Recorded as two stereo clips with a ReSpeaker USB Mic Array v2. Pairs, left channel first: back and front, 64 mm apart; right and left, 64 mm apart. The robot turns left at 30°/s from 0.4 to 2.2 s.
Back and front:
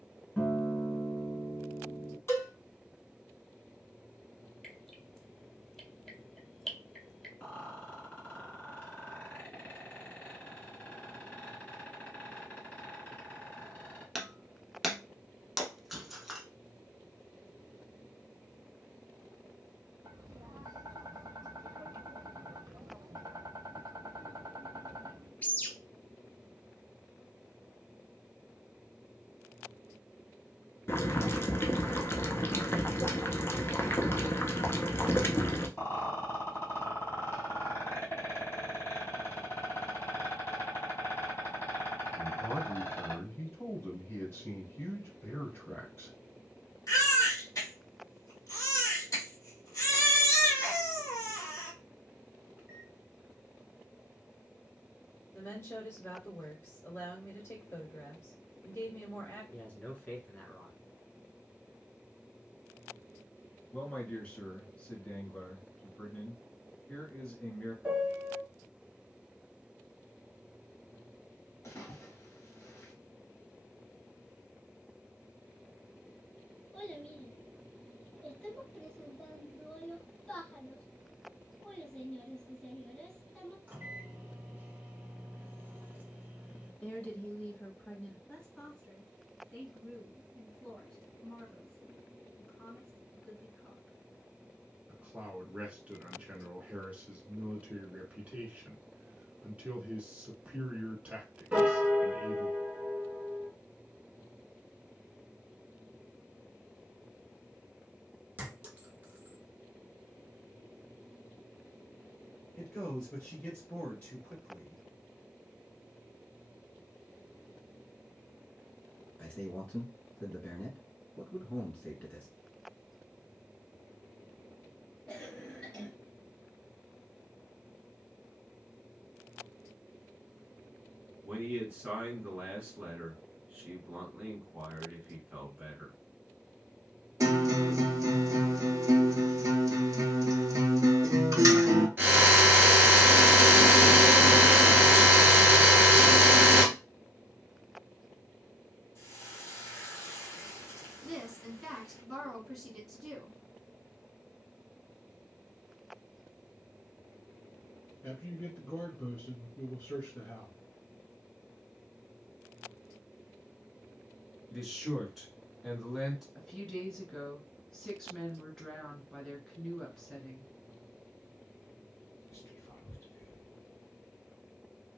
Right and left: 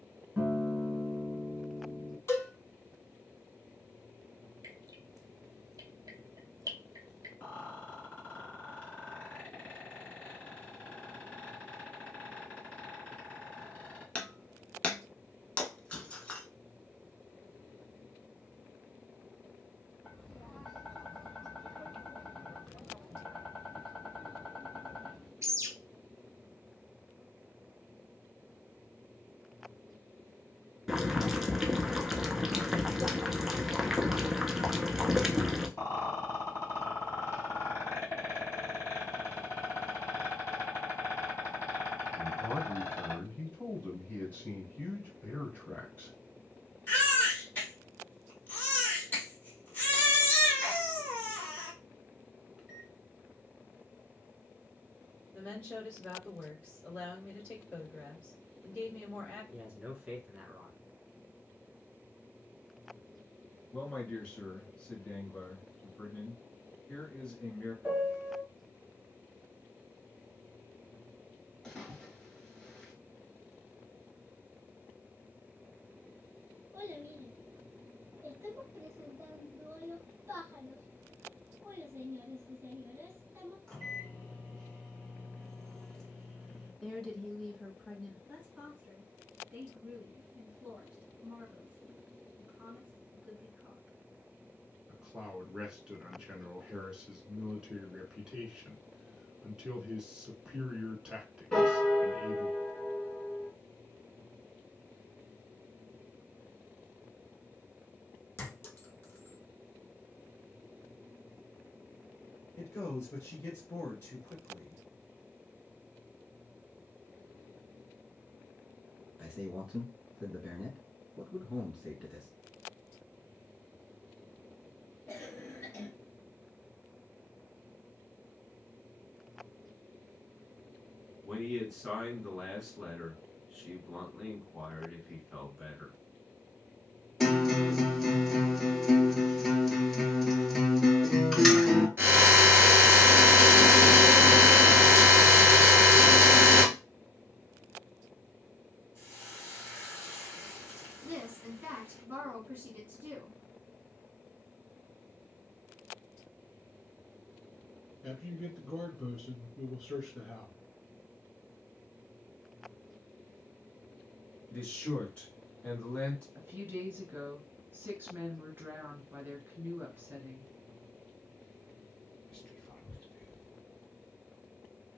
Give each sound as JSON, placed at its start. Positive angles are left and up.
{"t": 0.4, "sound": "a guitar", "azimuth_deg": 120, "distance_m": 1.8}
{"t": 2.3, "sound": "a cowbell", "azimuth_deg": -135, "distance_m": 2.0}
{"t": 4.6, "sound": "dripping", "azimuth_deg": 95, "distance_m": 0.8}
{"t": 7.4, "sound": "a rattle", "azimuth_deg": -140, "distance_m": 1.7}
{"t": 14.2, "sound": "breaking glass", "azimuth_deg": -85, "distance_m": 0.7}
{"t": 20.1, "sound": "tapping", "azimuth_deg": -10, "distance_m": 0.6}
{"t": 25.4, "sound": "a bird", "azimuth_deg": 120, "distance_m": 0.6}
{"t": 30.9, "sound": "boiling", "azimuth_deg": 170, "distance_m": 0.5}
{"t": 35.8, "sound": "a rattle", "azimuth_deg": -135, "distance_m": 1.9}
{"t": 42.1, "sound": "a man speaking", "azimuth_deg": -145, "distance_m": 2.0}
{"t": 46.9, "sound": "a baby crying", "azimuth_deg": -150, "distance_m": 1.8}
{"t": 52.6, "sound": "a microwave", "azimuth_deg": 20, "distance_m": 1.0}
{"t": 55.3, "sound": "a woman speaking", "azimuth_deg": -155, "distance_m": 2.0}
{"t": 59.5, "sound": "a man speaking", "azimuth_deg": 145, "distance_m": 1.3}
{"t": 63.7, "sound": "a man speaking", "azimuth_deg": -135, "distance_m": 1.2}
{"t": 67.8, "sound": "a piano", "azimuth_deg": 80, "distance_m": 1.7}
{"t": 71.6, "sound": "a splash", "azimuth_deg": -165, "distance_m": 1.3}
{"t": 76.7, "sound": "a child speaking", "azimuth_deg": 105, "distance_m": 1.2}
{"t": 83.7, "sound": "a microwave", "azimuth_deg": -25, "distance_m": 1.2}
{"t": 86.8, "sound": "a woman speaking", "azimuth_deg": -170, "distance_m": 1.1}
{"t": 88.3, "sound": "a woman speaking", "azimuth_deg": 120, "distance_m": 1.6}
{"t": 94.9, "sound": "a man speaking", "azimuth_deg": 30, "distance_m": 1.3}
{"t": 101.5, "sound": "a piano", "azimuth_deg": -35, "distance_m": 0.9}
{"t": 108.4, "sound": "a clink", "azimuth_deg": -50, "distance_m": 1.0}
{"t": 112.6, "sound": "a man speaking", "azimuth_deg": -130, "distance_m": 1.5}
{"t": 119.2, "sound": "a man speaking", "azimuth_deg": 145, "distance_m": 1.8}
{"t": 125.1, "sound": "a cough", "azimuth_deg": -120, "distance_m": 2.0}
{"t": 131.2, "sound": "a man speaking", "azimuth_deg": 10, "distance_m": 1.5}
{"t": 137.2, "sound": "a guitar", "azimuth_deg": -10, "distance_m": 0.7}
{"t": 142.0, "sound": "a drill", "azimuth_deg": 50, "distance_m": 1.3}
{"t": 148.9, "sound": "frying", "azimuth_deg": -140, "distance_m": 2.0}
{"t": 151.0, "sound": "a woman speaking", "azimuth_deg": 95, "distance_m": 1.5}
{"t": 158.0, "sound": "a man speaking", "azimuth_deg": 180, "distance_m": 1.9}
{"t": 164.5, "sound": "a man speaking", "azimuth_deg": -85, "distance_m": 1.2}
{"t": 166.3, "sound": "a woman speaking", "azimuth_deg": 110, "distance_m": 1.3}
{"t": 172.3, "sound": "whispering", "azimuth_deg": -165, "distance_m": 1.9}